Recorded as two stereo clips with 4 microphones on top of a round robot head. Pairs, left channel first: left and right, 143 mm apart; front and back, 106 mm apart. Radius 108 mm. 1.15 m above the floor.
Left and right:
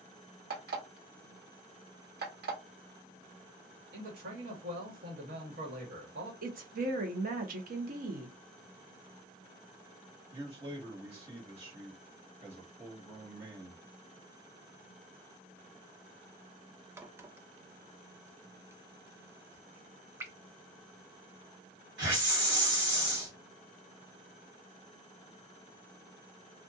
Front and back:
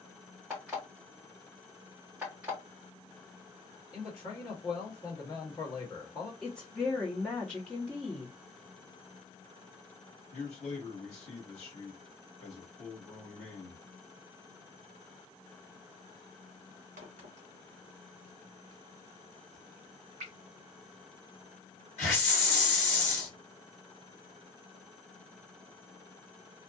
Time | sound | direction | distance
0.5 | an alarm clock | 95° right | 1.4 m
3.9 | a man speaking | 60° right | 1.4 m
6.4 | a woman speaking | 85° right | 0.9 m
10.3 | a man speaking | 30° right | 1.4 m
17.0 | a crack | 165° right | 0.7 m
22.0 | a hiss | 45° right | 1.7 m